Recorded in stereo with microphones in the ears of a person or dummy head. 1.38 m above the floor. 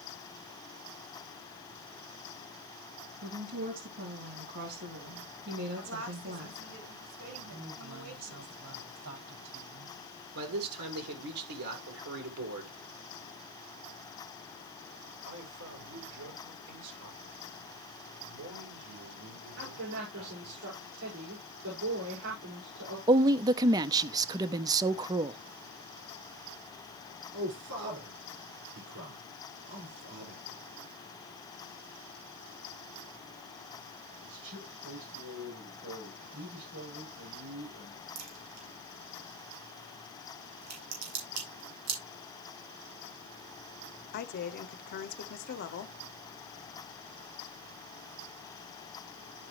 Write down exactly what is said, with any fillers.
Moving towards the plumb line across the room, he made out something black. By this time, they had reached the yacht and hurried aboard. I found you junk from Ace Hop. After Nackerson struck Teddy, the boy happened to open... Only the Comanches could have been so cruel. Oh, Father, he cried. Oh, Father. As Chip faced the way over the curve, he was going to move and... I did, in concurrence with Mister Lovell.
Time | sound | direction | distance
3.2 | a woman speaking | 55° right (ahead or behind) | 3 m
5.8 | a woman speaking | 85° right | 3.5 m
7.5 | a woman speaking | 80° right | 6 m
10.3 | a man speaking | 85° right | 2 m
15.2 | a man speaking | 80° right | 3.5 m
19.6 | a woman speaking | 70° right (ahead or behind) | 5.5 m
23.1 | a woman speaking | 15° right (ahead or behind) | 0.6 m
27.3 | a man speaking | 85° right | 5.5 m
34.2 | a man speaking | 75° right (ahead or behind) | 8 m
38.1 | a crack | 85° right | 7 m
44.1 | a woman speaking | 50° left (ahead or behind) | 1.0 m